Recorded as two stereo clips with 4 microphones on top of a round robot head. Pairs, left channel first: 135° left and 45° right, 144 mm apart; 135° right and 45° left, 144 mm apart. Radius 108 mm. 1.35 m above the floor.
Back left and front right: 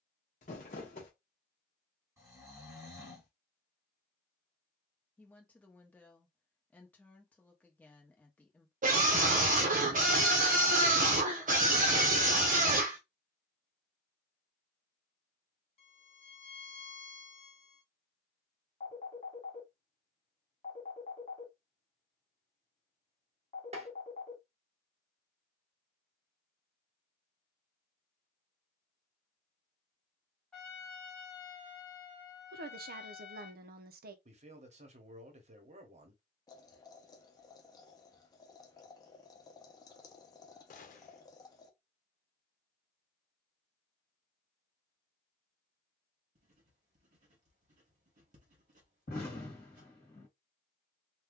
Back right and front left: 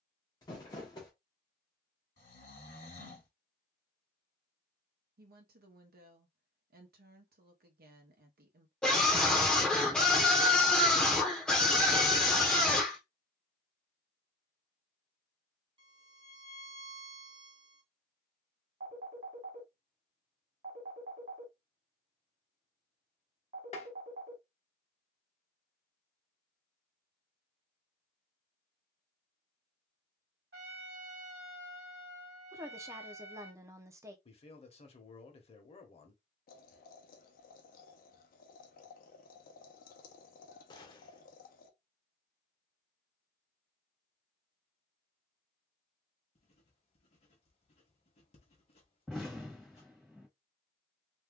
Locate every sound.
0.4 s crumpling: 165° left, 0.8 m
2.2 s snoring: 115° right, 1.6 m
5.2 s a woman speaking: 55° left, 0.8 m
8.8 s a scream: 50° right, 0.7 m
15.8 s a violin: 95° left, 0.6 m
18.8 s a phone ringing: 90° left, 1.6 m
23.7 s tapping: 90° right, 0.8 m
30.5 s a trumpet: 50° left, 1.0 m
32.5 s a woman speaking: 25° right, 0.5 m
34.2 s a man speaking: 85° right, 1.0 m
36.5 s boiling: 160° right, 0.7 m
40.7 s a gunshot: 165° left, 0.8 m
46.4 s writing: 85° right, 1.1 m
49.1 s an explosion: 135° left, 1.3 m